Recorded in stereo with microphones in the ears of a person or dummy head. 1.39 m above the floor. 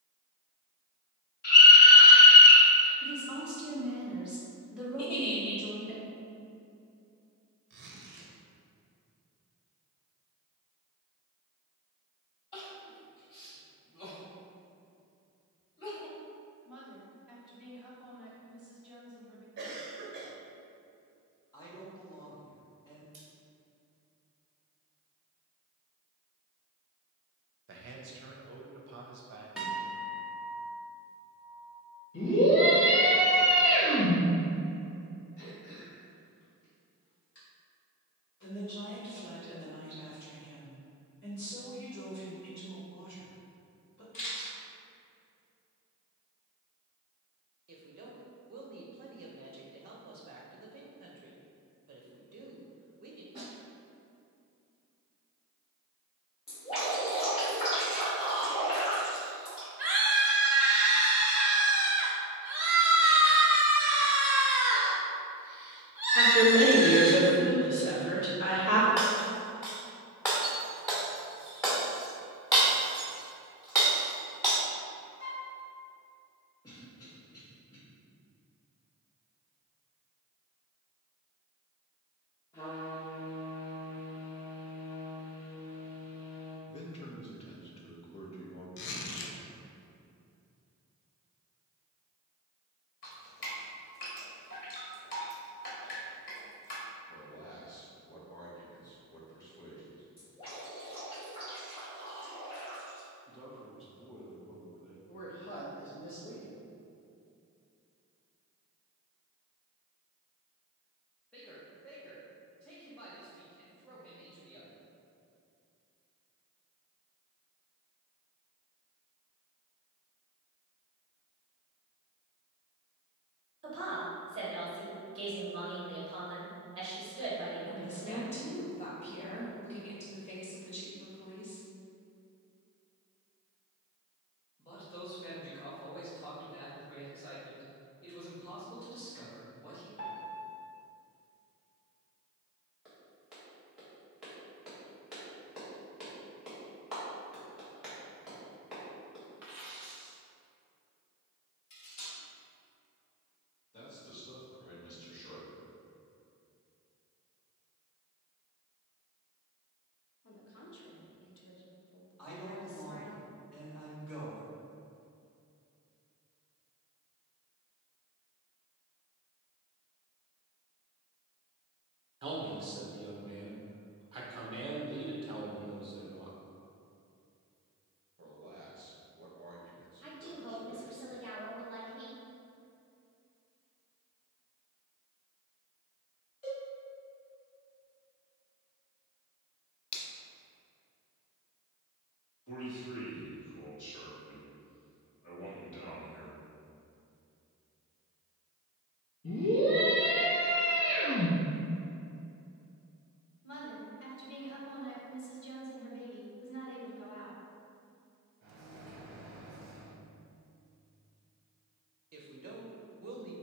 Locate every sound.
1.4 s a scream: 50° left (ahead or behind), 0.9 m
3.0 s a woman speaking: centre (ahead or behind), 1.1 m
5.0 s a giggle: 85° left, 1.0 m
7.7 s a zipper: 50° right (ahead or behind), 0.6 m
12.5 s crying: 20° left (ahead or behind), 1.1 m
16.6 s a woman speaking: 5° right (ahead or behind), 1.1 m
19.6 s a cough: 55° right (ahead or behind), 0.7 m
21.5 s a man speaking: 20° left (ahead or behind), 1.0 m
23.1 s scissors: 35° right (ahead or behind), 0.9 m
27.7 s a man speaking: 65° right (ahead or behind), 0.7 m
29.6 s a guitar: 5° right (ahead or behind), 0.7 m
32.1 s a scream: 65° left (ahead or behind), 1.8 m
35.4 s throat clearing: 60° left (ahead or behind), 1.6 m
38.4 s a woman speaking: 60° left (ahead or behind), 1.5 m
44.1 s a camera shutter: 30° left (ahead or behind), 0.9 m
47.7 s a woman speaking: 50° right (ahead or behind), 0.8 m
53.3 s a snare drum: 25° right (ahead or behind), 1.3 m
56.5 s dripping: 30° left (ahead or behind), 1.3 m
59.8 s a scream: 5° right (ahead or behind), 1.0 m
66.2 s a woman speaking: 45° left (ahead or behind), 1.4 m
69.0 s breaking glass: 5° left (ahead or behind), 0.8 m
75.2 s a flute: 65° left (ahead or behind), 1.2 m
76.6 s a cough: 20° left (ahead or behind), 0.7 m
82.5 s a trumpet: 15° left (ahead or behind), 0.7 m
86.7 s a man speaking: 30° left (ahead or behind), 0.6 m
88.8 s a zipper: 65° left (ahead or behind), 0.6 m
93.0 s dripping: 45° left (ahead or behind), 1.0 m
97.1 s a man speaking: 20° left (ahead or behind), 1.3 m
100.2 s dripping: 25° left (ahead or behind), 1.4 m
103.3 s a man speaking: 5° left (ahead or behind), 0.7 m
105.1 s a man speaking: 45° left (ahead or behind), 0.7 m
111.3 s a man speaking: 5° left (ahead or behind), 0.7 m
123.6 s a woman speaking: 30° right (ahead or behind), 1.4 m
127.7 s a woman speaking: 40° left (ahead or behind), 0.8 m
134.6 s a man speaking: 30° left (ahead or behind), 1.2 m
140.0 s a piano: 30° left (ahead or behind), 1.5 m
142.8 s a clap: centre (ahead or behind), 1.3 m
149.4 s a dropped coin: 10° right (ahead or behind), 1.3 m
151.7 s cutlery clinking: 55° left (ahead or behind), 1.2 m
153.7 s a man speaking: 40° left (ahead or behind), 1.7 m
160.2 s a woman speaking: 70° left (ahead or behind), 0.9 m
162.2 s a man speaking: 5° left (ahead or behind), 1.3 m
172.2 s a man speaking: 30° right (ahead or behind), 0.9 m
178.2 s a man speaking: 45° right (ahead or behind), 0.9 m
180.0 s a woman speaking: 5° left (ahead or behind), 1.0 m
186.4 s a cowbell: 25° left (ahead or behind), 1.4 m
189.9 s a finger snap: 35° left (ahead or behind), 0.7 m
192.5 s a man speaking: 40° left (ahead or behind), 1.9 m
199.2 s a scream: 85° left, 1.7 m
203.4 s a woman speaking: 70° left (ahead or behind), 1.3 m
208.4 s a microwave: 60° right (ahead or behind), 0.8 m
212.1 s a woman speaking: 45° right (ahead or behind), 0.8 m